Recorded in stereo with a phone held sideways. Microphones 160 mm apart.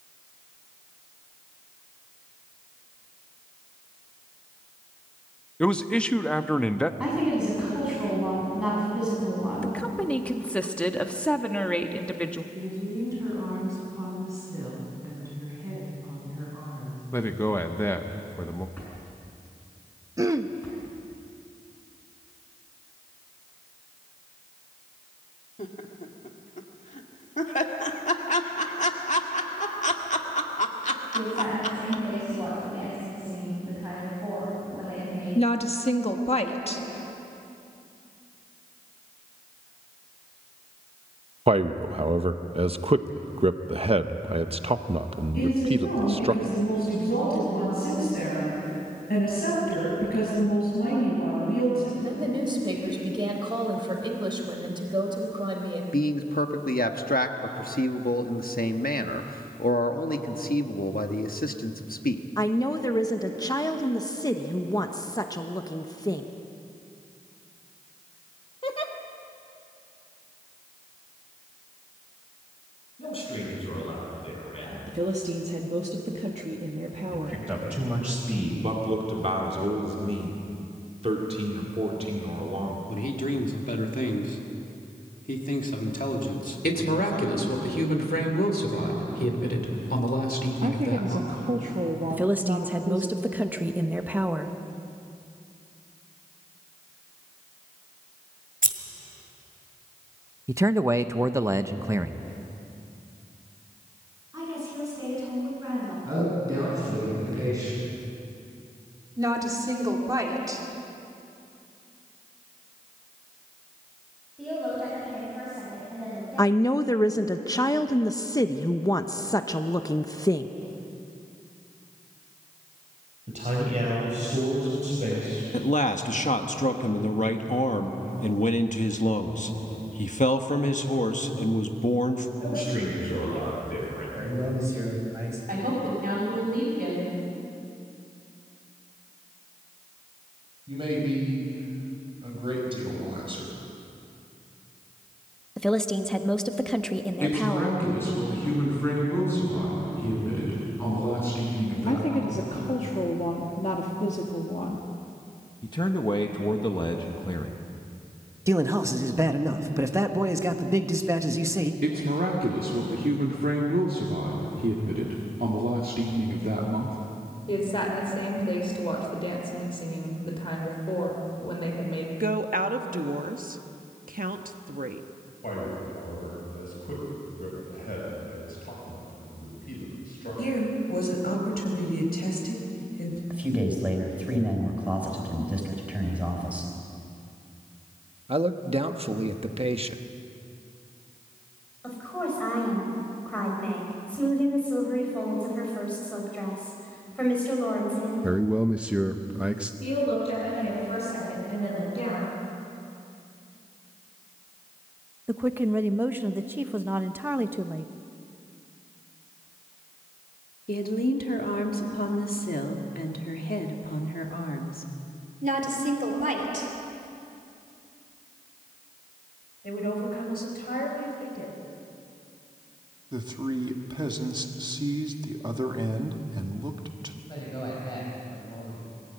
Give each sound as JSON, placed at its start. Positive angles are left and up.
{"t": 5.6, "sound": "a man speaking", "side_deg": 5, "distance_m": 0.8}
{"t": 7.0, "sound": "a woman speaking", "side_deg": -5, "distance_m": 6.5}
{"t": 9.6, "sound": "a woman speaking", "side_deg": 10, "distance_m": 1.0}
{"t": 12.5, "sound": "a woman speaking", "side_deg": -20, "distance_m": 8.5}
{"t": 17.1, "sound": "a man speaking", "side_deg": 15, "distance_m": 0.9}
{"t": 18.8, "sound": "a drawer", "side_deg": 10, "distance_m": 5.5}
{"t": 20.2, "sound": "throat clearing", "side_deg": -20, "distance_m": 0.8}
{"t": 25.6, "sound": "laughter", "side_deg": 50, "distance_m": 1.8}
{"t": 31.1, "sound": "a woman speaking", "side_deg": -20, "distance_m": 6.0}
{"t": 35.4, "sound": "a woman speaking", "side_deg": 40, "distance_m": 1.4}
{"t": 41.5, "sound": "a man speaking", "side_deg": -40, "distance_m": 0.7}
{"t": 45.3, "sound": "a woman speaking", "side_deg": 80, "distance_m": 7.0}
{"t": 52.0, "sound": "a woman speaking", "side_deg": -30, "distance_m": 3.5}
{"t": 55.9, "sound": "a man speaking", "side_deg": 70, "distance_m": 1.1}
{"t": 62.4, "sound": "a woman speaking", "side_deg": 25, "distance_m": 1.0}
{"t": 68.6, "sound": "a giggle", "side_deg": 35, "distance_m": 1.3}
{"t": 73.0, "sound": "a man speaking", "side_deg": 40, "distance_m": 7.0}
{"t": 74.9, "sound": "a woman speaking", "side_deg": -45, "distance_m": 1.6}
{"t": 77.1, "sound": "a man speaking", "side_deg": -10, "distance_m": 4.0}
{"t": 78.6, "sound": "a man speaking", "side_deg": -40, "distance_m": 2.0}
{"t": 82.9, "sound": "a man speaking", "side_deg": 60, "distance_m": 2.5}
{"t": 86.6, "sound": "a woman speaking", "side_deg": 80, "distance_m": 3.0}
{"t": 90.6, "sound": "a woman speaking", "side_deg": -50, "distance_m": 1.3}
{"t": 92.1, "sound": "a woman speaking", "side_deg": -10, "distance_m": 1.0}
{"t": 98.6, "sound": "scissors", "side_deg": -60, "distance_m": 1.4}
{"t": 100.5, "sound": "a man speaking", "side_deg": -20, "distance_m": 0.6}
{"t": 104.3, "sound": "a woman speaking", "side_deg": -20, "distance_m": 10.0}
{"t": 106.0, "sound": "a man speaking", "side_deg": -20, "distance_m": 7.5}
{"t": 109.2, "sound": "a woman speaking", "side_deg": -25, "distance_m": 2.5}
{"t": 114.4, "sound": "a woman speaking", "side_deg": 0, "distance_m": 6.0}
{"t": 116.4, "sound": "a woman speaking", "side_deg": 20, "distance_m": 0.6}
{"t": 123.3, "sound": "a man speaking", "side_deg": -50, "distance_m": 4.5}
{"t": 125.5, "sound": "a man speaking", "side_deg": 55, "distance_m": 1.2}
{"t": 132.4, "sound": "a man speaking", "side_deg": 70, "distance_m": 9.0}
{"t": 134.2, "sound": "a man speaking", "side_deg": -20, "distance_m": 6.0}
{"t": 135.5, "sound": "a woman speaking", "side_deg": -65, "distance_m": 5.5}
{"t": 140.7, "sound": "a man speaking", "side_deg": -35, "distance_m": 5.5}
{"t": 145.6, "sound": "a woman speaking", "side_deg": 5, "distance_m": 1.2}
{"t": 147.2, "sound": "a woman speaking", "side_deg": 15, "distance_m": 9.0}
{"t": 151.9, "sound": "a woman speaking", "side_deg": 50, "distance_m": 1.4}
{"t": 155.6, "sound": "a man speaking", "side_deg": 30, "distance_m": 1.1}
{"t": 158.5, "sound": "a man speaking", "side_deg": -20, "distance_m": 1.2}
{"t": 161.8, "sound": "a woman speaking", "side_deg": -75, "distance_m": 1.9}
{"t": 167.5, "sound": "a woman speaking", "side_deg": 35, "distance_m": 4.0}
{"t": 172.2, "sound": "a woman speaking", "side_deg": -65, "distance_m": 1.1}
{"t": 175.4, "sound": "a man speaking", "side_deg": 70, "distance_m": 5.5}
{"t": 180.4, "sound": "a woman speaking", "side_deg": 80, "distance_m": 4.5}
{"t": 183.3, "sound": "a man speaking", "side_deg": -10, "distance_m": 4.5}
{"t": 188.3, "sound": "a man speaking", "side_deg": -40, "distance_m": 0.9}
{"t": 191.8, "sound": "a woman speaking", "side_deg": 10, "distance_m": 5.5}
{"t": 198.2, "sound": "a man speaking", "side_deg": -10, "distance_m": 0.6}
{"t": 199.8, "sound": "a woman speaking", "side_deg": 40, "distance_m": 9.5}
{"t": 205.3, "sound": "a woman speaking", "side_deg": -15, "distance_m": 0.7}
{"t": 210.7, "sound": "a woman speaking", "side_deg": 75, "distance_m": 1.9}
{"t": 215.4, "sound": "a woman speaking", "side_deg": -60, "distance_m": 3.0}
{"t": 219.6, "sound": "a woman speaking", "side_deg": 80, "distance_m": 4.0}
{"t": 223.1, "sound": "a man speaking", "side_deg": -30, "distance_m": 1.5}
{"t": 227.3, "sound": "a man speaking", "side_deg": 30, "distance_m": 4.0}